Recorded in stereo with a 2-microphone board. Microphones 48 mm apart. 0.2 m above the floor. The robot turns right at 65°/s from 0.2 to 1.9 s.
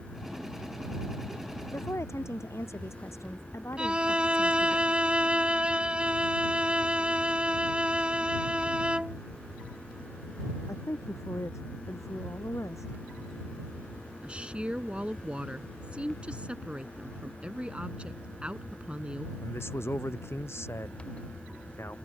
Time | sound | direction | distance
1.7 | a woman speaking | 60° left (ahead or behind) | ?
3.8 | a violin | 20° right (ahead or behind) | ?
10.7 | a woman speaking | 85° left | ?
14.2 | a woman speaking | 25° right (ahead or behind) | ?
19.4 | a man speaking | 60° left (ahead or behind) | ?